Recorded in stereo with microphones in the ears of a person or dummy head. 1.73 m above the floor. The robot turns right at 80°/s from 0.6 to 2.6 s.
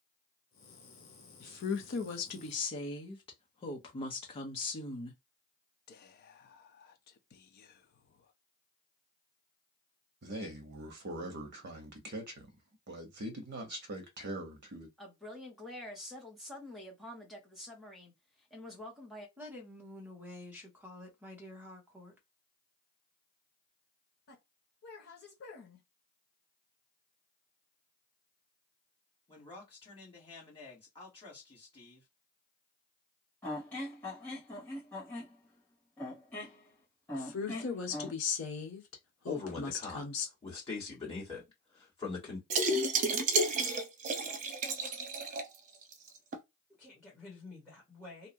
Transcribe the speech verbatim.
If Reuther was to be saved, hope must come soon. Dare to be you. They were forever trying to catch him, but they did not strike terror to it. A brilliant glare settled suddenly upon the deck of the submarine, and was welcomed by a... Let it moon away, as you call it, my dear Harcourt. But warehouses burn. When rocks turn into ham and eggs, I'll trust you, Steve. If Reuther was to be saved, hope Over went must the cot, come... with Stacy beneath it. From the con... You can't get rid of me that way.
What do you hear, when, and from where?
1.4 s a woman speaking: 55° left, 0.9 m; by 5.2 s 150° left, 0.9 m
5.9 s whispering: 55° left (ahead or behind), 0.7 m
10.2 s a man speaking: 60° right (ahead or behind), 0.9 m
15.0 s a woman speaking: centre (ahead or behind), 1.0 m
19.4 s a woman speaking: 15° right (ahead or behind), 1.1 m
24.3 s a woman speaking: 65° left (ahead or behind), 1.3 m
29.3 s a man speaking: 25° left (ahead or behind), 1.7 m
33.4 s a squeak: 10° left (ahead or behind), 1.7 m
37.1 s a woman speaking: 75° left (ahead or behind), 1.7 m
39.3 s a man speaking: 30° left (ahead or behind), 1.7 m
42.5 s a splash: 45° right (ahead or behind), 0.6 m
46.7 s a woman speaking: centre (ahead or behind), 1.4 m